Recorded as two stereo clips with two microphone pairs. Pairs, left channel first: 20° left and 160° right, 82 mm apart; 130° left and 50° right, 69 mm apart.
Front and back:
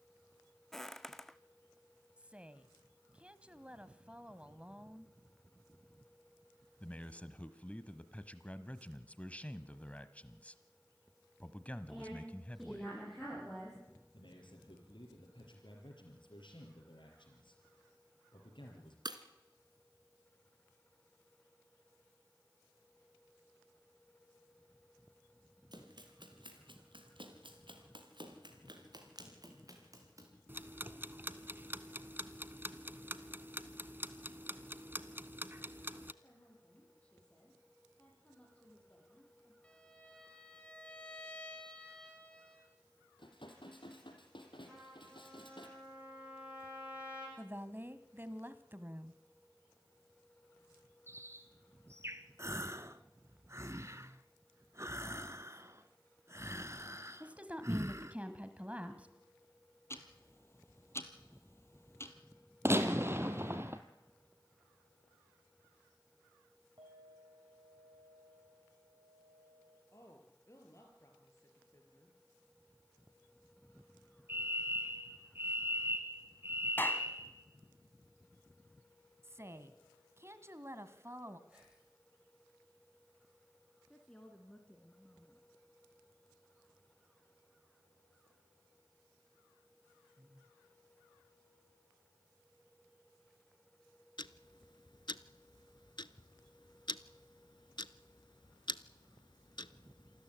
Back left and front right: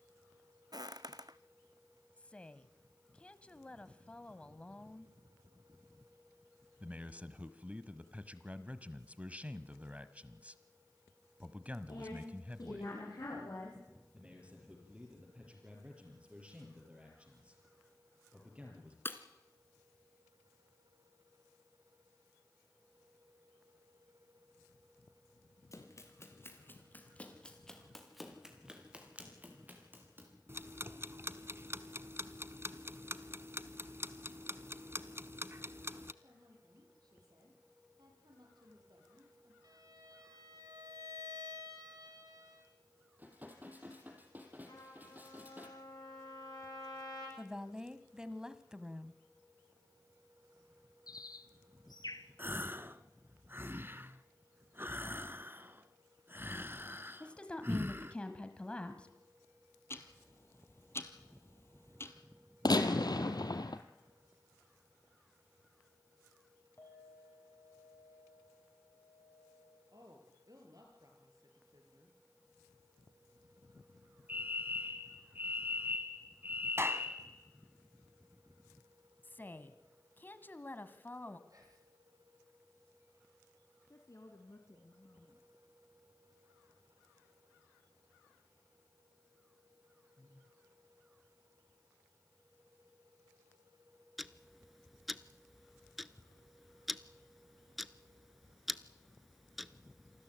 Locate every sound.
0.7 s footsteps: 65° right, 0.7 m
2.2 s a woman speaking: 155° left, 1.0 m
6.8 s a man speaking: 20° right, 1.0 m
11.9 s a woman speaking: 110° left, 8 m
14.1 s a man speaking: 20° left, 5.5 m
19.1 s breaking glass: straight behind, 1.5 m
25.7 s running footsteps: 170° left, 4 m; by 30.3 s 110° right, 5.5 m
30.5 s ticking: 95° right, 0.8 m
36.2 s a woman speaking: 55° right, 8.5 m
39.6 s a violin: 55° right, 4 m
43.2 s dishes clattering: 15° left, 4 m
44.7 s a trumpet: 125° left, 9 m
47.4 s a woman speaking: 120° right, 1.0 m
51.1 s a bird: 145° left, 1.2 m
52.4 s a gasp: 105° right, 0.8 m
57.2 s a woman speaking: 165° left, 1.2 m
59.9 s ticking: 75° left, 1.6 m
62.6 s a gunshot: 140° left, 1.5 m
66.8 s a clink: 175° left, 6 m
69.9 s a woman speaking: 30° right, 4.5 m
74.3 s a fire alarm: 105° right, 3 m
76.8 s a clap: 30° right, 1.4 m
79.2 s a woman speaking: 170° left, 1.5 m
81.5 s whispering: 80° right, 7 m
83.9 s a woman speaking: 95° left, 2.0 m
90.2 s breathing: 170° left, 7.5 m
94.2 s ticking: 40° left, 0.6 m